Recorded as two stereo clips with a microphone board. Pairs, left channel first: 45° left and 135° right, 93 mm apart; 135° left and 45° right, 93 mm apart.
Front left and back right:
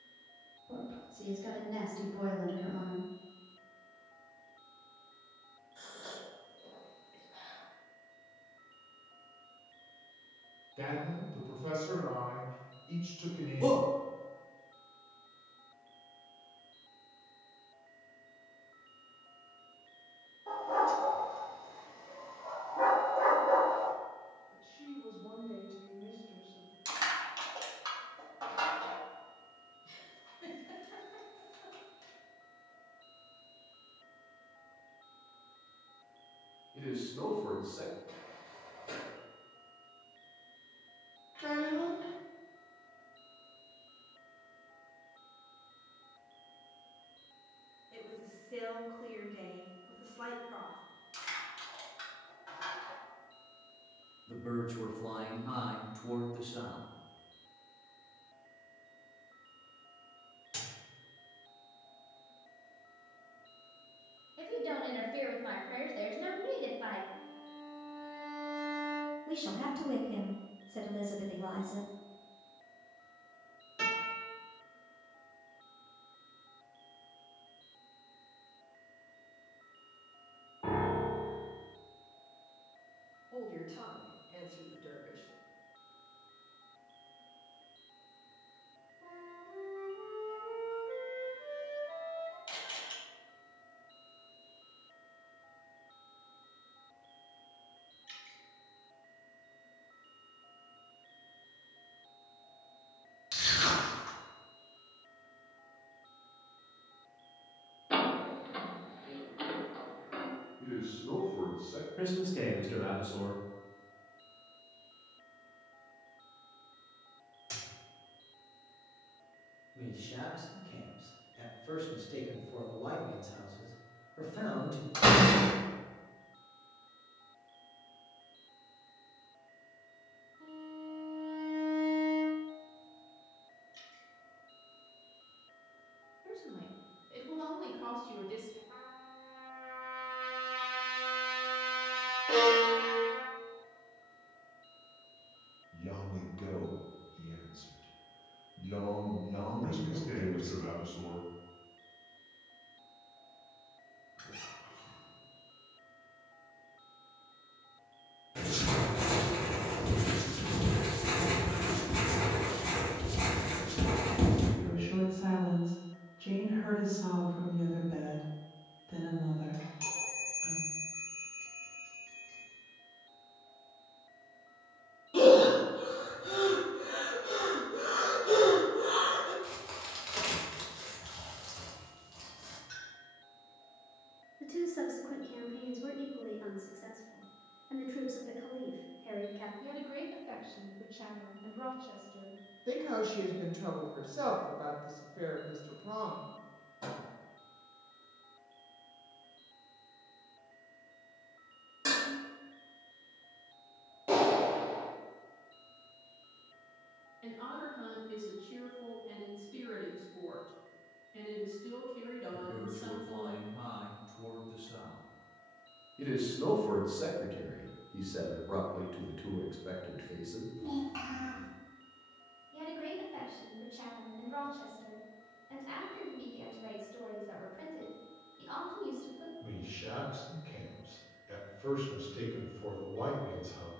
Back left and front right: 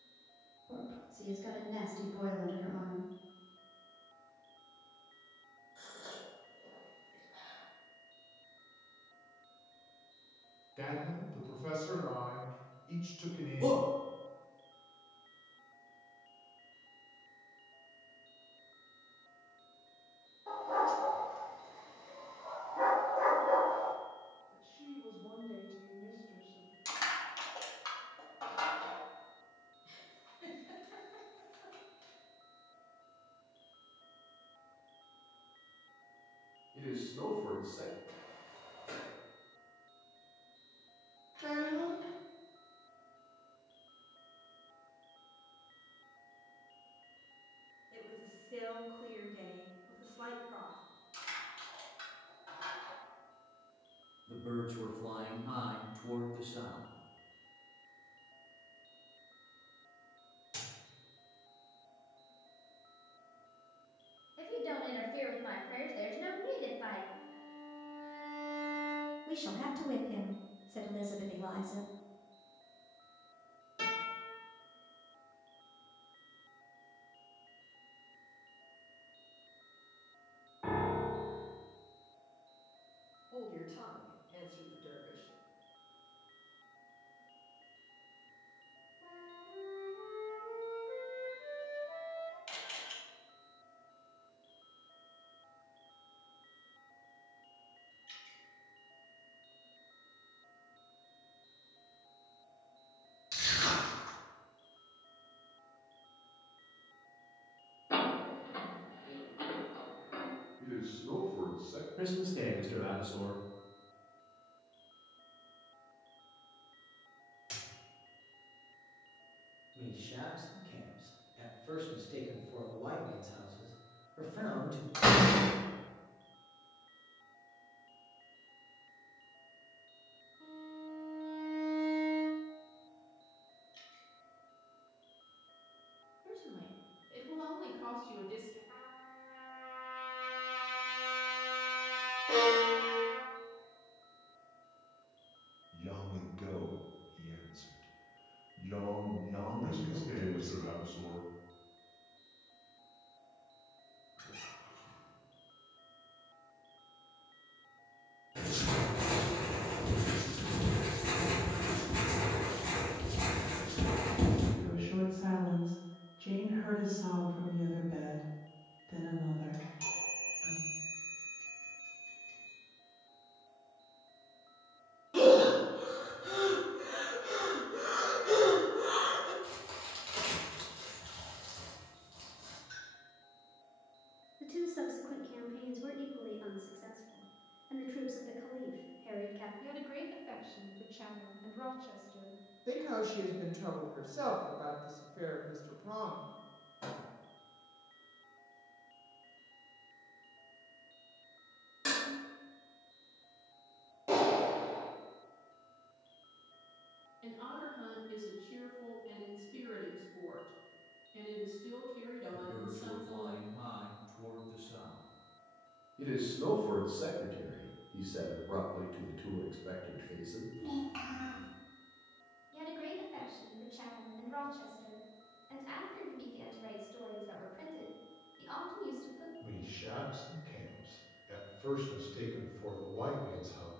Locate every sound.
0.7 s a woman speaking: 95° right, 1.0 m
5.8 s a gasp: 40° right, 1.7 m
10.8 s a man speaking: 145° right, 1.2 m
13.6 s a shout: 55° right, 0.8 m
20.5 s a dog barking: 20° left, 1.4 m
24.5 s a woman speaking: 40° right, 1.5 m
26.9 s crushing: 175° right, 0.7 m
29.9 s a giggle: 5° left, 1.8 m
36.7 s a man speaking: 55° right, 1.4 m
38.1 s a sliding door: 110° right, 1.1 m
41.4 s a child speaking: 15° right, 0.6 m
47.9 s a woman speaking: 50° right, 1.1 m
51.1 s crushing: 45° right, 1.6 m
54.3 s a man speaking: 40° right, 0.8 m
60.5 s a dropped coin: 40° right, 1.7 m
64.4 s a woman speaking: 175° right, 0.6 m
67.1 s a violin: 170° left, 1.1 m
69.3 s a woman speaking: 130° right, 0.7 m
73.8 s a guitar: 40° right, 1.4 m
80.6 s a piano: 40° left, 0.7 m
83.3 s a woman speaking: 145° left, 1.1 m
89.0 s a flute: 150° left, 1.0 m
92.5 s a camera shutter: 55° left, 0.7 m
98.1 s dripping: 150° left, 1.1 m
103.3 s crushing: 60° right, 1.4 m
107.9 s a door slam: 120° left, 0.5 m
110.6 s a man speaking: 10° right, 0.6 m
112.0 s a man speaking: 25° right, 0.8 m
117.5 s a dropped coin: 115° right, 1.2 m
119.8 s a man speaking: 5° right, 1.0 m
124.9 s a door slam: 140° right, 1.5 m
130.4 s a violin: 135° right, 0.8 m
133.7 s dripping: 175° left, 0.7 m
136.2 s a woman speaking: 45° right, 1.5 m
138.7 s a trumpet: 145° right, 0.7 m
142.3 s a violin: 130° left, 1.2 m
145.7 s a man speaking: 35° left, 0.7 m
149.6 s a man speaking: 50° right, 1.7 m
154.2 s a squeak: 170° left, 1.7 m
158.3 s writing: 55° right, 1.8 m
164.6 s a woman speaking: 70° right, 1.3 m
169.5 s a chime: 175° right, 1.6 m
175.1 s breathing: 45° left, 0.6 m
179.4 s a crack: 45° right, 0.7 m
182.7 s a clink: 45° right, 1.6 m
184.4 s a woman speaking: 5° left, 0.6 m
189.6 s a woman speaking: 130° right, 0.7 m
192.7 s a woman speaking: 95° right, 0.5 m
196.8 s a microwave: 155° right, 1.4 m
201.8 s dishes clattering: 140° right, 1.0 m
204.1 s a clap: 85° right, 0.9 m
207.2 s a woman speaking: 30° right, 1.3 m
212.3 s a man speaking: 45° right, 1.7 m
216.0 s a man speaking: 50° right, 0.8 m
220.6 s a child speaking: 140° right, 0.9 m
222.5 s a woman speaking: 140° right, 1.5 m
229.4 s a man speaking: 75° right, 1.0 m